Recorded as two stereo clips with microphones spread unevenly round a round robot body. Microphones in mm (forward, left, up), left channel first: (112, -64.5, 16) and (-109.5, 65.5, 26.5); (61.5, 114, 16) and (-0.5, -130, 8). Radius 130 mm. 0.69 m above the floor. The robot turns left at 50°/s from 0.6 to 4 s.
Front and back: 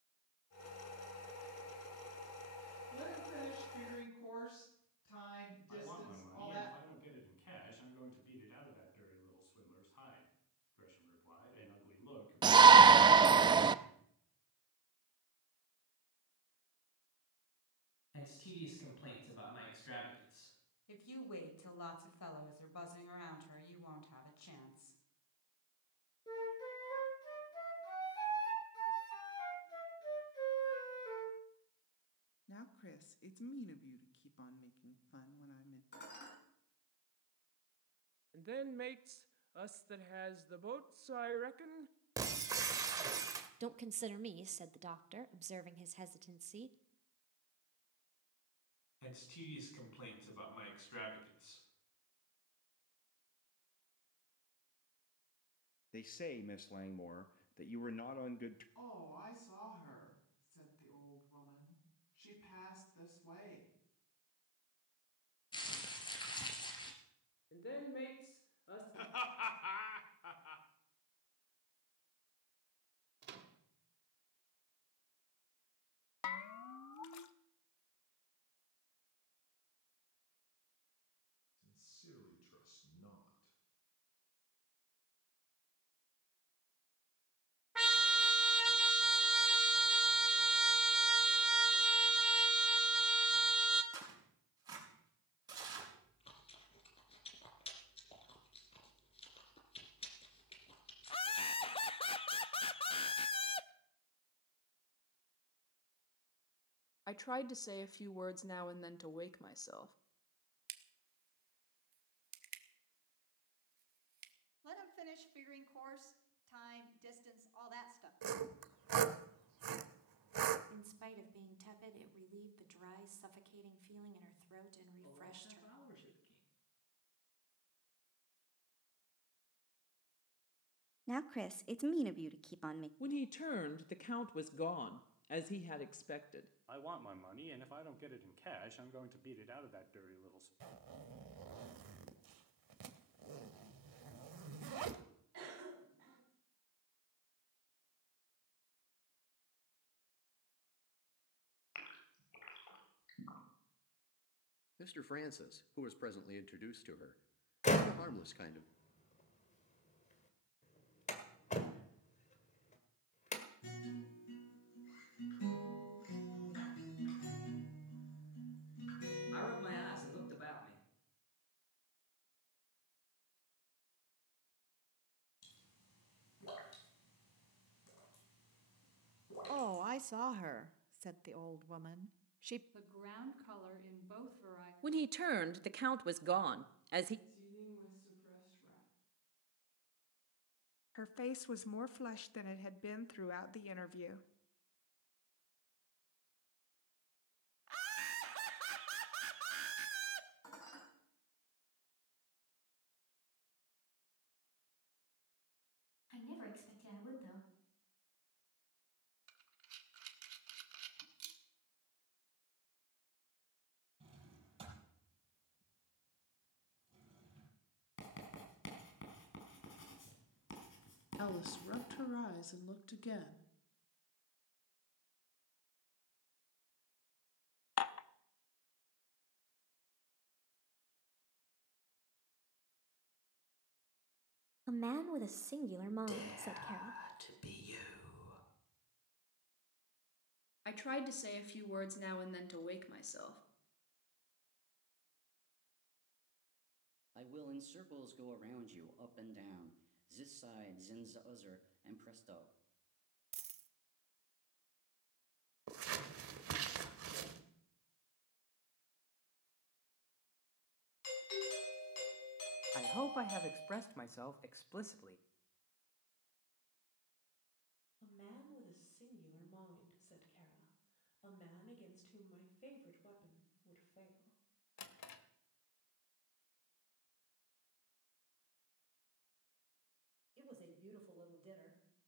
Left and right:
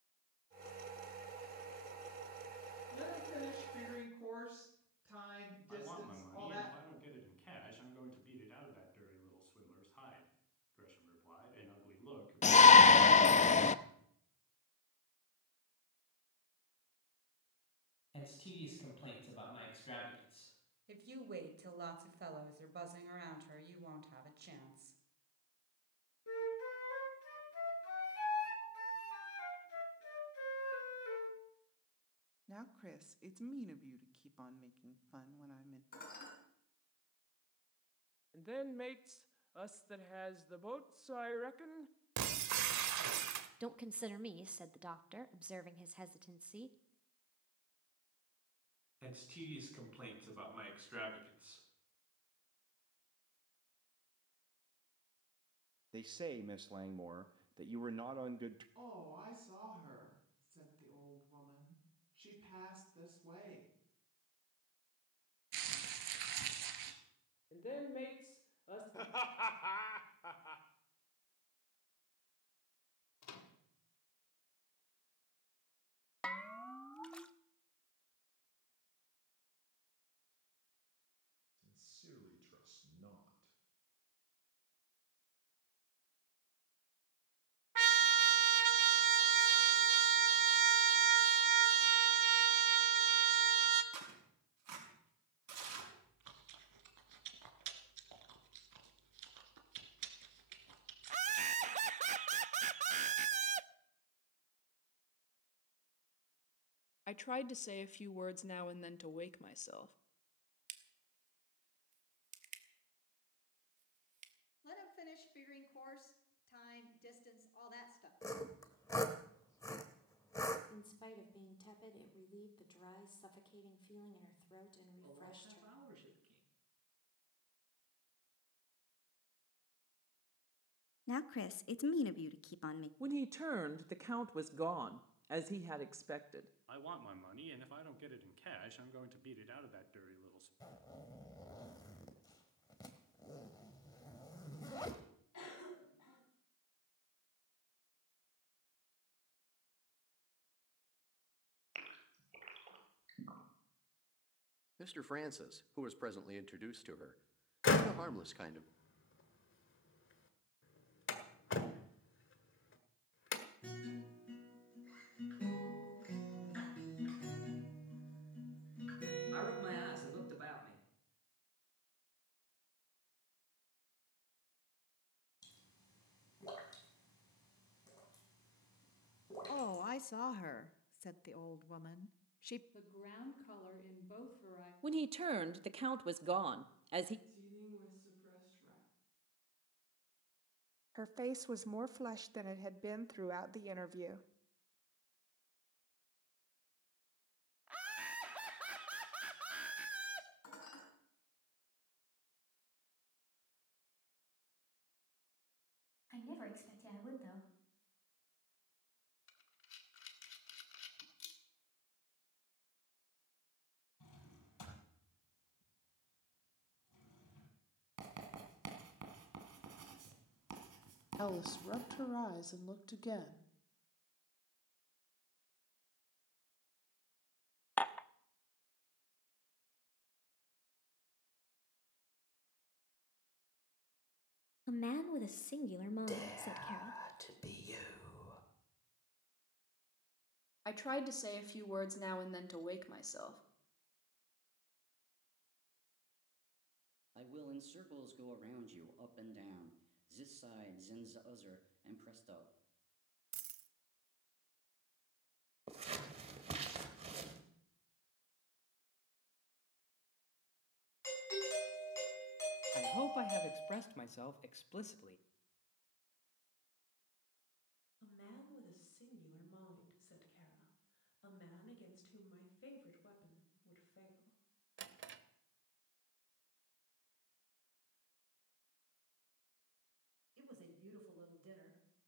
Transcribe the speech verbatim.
Let me finish figuring course, time, I want my distance, all money, and if I that. don't get it in cash, I'm going to beat it out of that dirty little swindler's hide, Gresham replied, an ugly look wreathing his face. It's tedious complaints about my extravagance. If you wait till lots of fellows are buzzing around her, you won't have a chance. Now, Chris, it's mean of you to keep on making fun when I'm in. And then, mates, us that has the boat, so I reckon. Don't consider me, said the doctor, observing his hesitancy. It's tedious complaints about my extravagance. They say, Miss Langmore, that you were not on good terms. Oh, I saw her, said the old woman. She passed this way. And then, mates, us. Sincerely trust not. I tried to say a few words now and then to wake myself. Let him finish figuring course, time, distance, all that stuff. In spite of being tepid, it relieved the dry, suffocating feeling in her throat and refreshed her. Hours of the game. Now, Chris, it's mean of you to keep on making. When he turned, the Count was gone, as he had expected. I want my money, and if I don't get it in cash, I'm going to beat it out of that dirty little... Sp- Mister Francis, who was presently introduced to her, was a harmless kind of... Oh, I saw her, said the old woman. She... The ground color in both varieties... When he turned, the Count was gone, as he... Seething with suppressed wrath. Her face was more flushed than it had been throughout the interview. I never expected I would, though. Alice rubbed her eyes and looked again. A man with a singular mind, said Carol. To be you. I tried to say a few words now and then to wake myself. I will in circles go around you, up and down. This side, then the other, and presto. I hope I have expressed myself explicitly. A man with a singular mind, said Kara. A man against whom my favorite weapon would fail. It was a beautiful little dinner.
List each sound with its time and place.
2.9 s a woman speaking: 35° left, 9 m; by 6.7 s 20° right, 9 m
5.7 s a man speaking: 10° right, 7 m
12.4 s a shout: 95° left, 0.7 m
18.1 s a man speaking: 10° left, 4.5 m
20.9 s a woman speaking: 55° right, 3.5 m
26.3 s a flute: 45° left, 3.5 m
32.5 s a woman speaking: 20° right, 1.1 m
35.9 s dishes clattering: 20° left, 5 m
38.3 s a woman speaking: 170° left, 0.9 m
42.2 s breaking glass: 135° right, 1.6 m
43.6 s a woman speaking: straight behind, 0.8 m
49.0 s a man speaking: 20° right, 8 m
55.9 s a man speaking: 50° right, 0.8 m
58.8 s a woman speaking: 35° right, 9.5 m
65.5 s crumpling: 105° right, 2.5 m
67.5 s a woman speaking: 15° left, 2.5 m
68.9 s laughter: straight ahead, 2.5 m
73.2 s a microwave: 100° left, 1.5 m
76.2 s a bell: 10° right, 0.8 m
81.6 s a man speaking: 60° right, 3 m
87.8 s a trumpet: 125° right, 1.4 m
93.9 s tearing paper: 135° right, 6 m
96.0 s chewing: 100° right, 2.5 m
101.1 s laughter: 75° right, 0.5 m
107.1 s a woman speaking: 30° left, 0.6 m
110.7 s a crack: 160° right, 1.2 m
114.6 s a woman speaking: 130° left, 2.5 m
118.2 s sawing: 155° left, 1.2 m
120.7 s a woman speaking: 150° left, 2.5 m
125.0 s a man speaking: 75° right, 8 m
131.1 s a woman speaking: 55° left, 0.7 m
133.0 s a woman speaking: 40° right, 0.7 m
136.7 s a man speaking: 130° right, 1.6 m
140.6 s a zipper: 155° left, 1.3 m
145.3 s a cough: 110° left, 4.5 m
151.8 s a gasp: 40° right, 3.5 m
154.8 s a man speaking: 20° right, 0.8 m
157.6 s a door slam: 35° left, 1.7 m
163.6 s a guitar: 10° right, 8 m
169.3 s a man speaking: 75° right, 8 m
175.4 s a pop: straight ahead, 6 m
179.5 s a woman speaking: 105° left, 0.5 m
182.7 s a woman speaking: 135° left, 2 m
184.8 s a woman speaking: 165° right, 0.8 m
187.3 s a woman speaking: 65° right, 9 m
190.9 s a woman speaking: 35° right, 0.7 m
197.7 s laughter: 175° left, 1.6 m
200.4 s dishes clattering: 45° left, 4.5 m
206.1 s a woman speaking: 5° right, 6 m
209.3 s breathing: 115° left, 1.7 m
214.0 s a drawer: 80° left, 6 m
218.0 s writing: 75° right, 4 m
221.2 s a woman speaking: straight ahead, 1.1 m
227.8 s dishes clattering: 10° right, 0.6 m
234.7 s a woman speaking: 75° left, 1.0 m
236.1 s whispering: straight ahead, 3 m
240.7 s a woman speaking: straight ahead, 1.7 m
247.2 s a man speaking: 155° right, 1.4 m
253.3 s a dropped coin: 145° right, 1.0 m
255.7 s scissors: 175° right, 1.5 m
261.0 s a doorbell: 5° right, 7.5 m
262.7 s a man speaking: 35° left, 1.0 m
268.0 s a woman speaking: 35° left, 3.5 m
274.8 s a drawer: 60° right, 1.3 m
280.4 s a woman speaking: 140° right, 4 m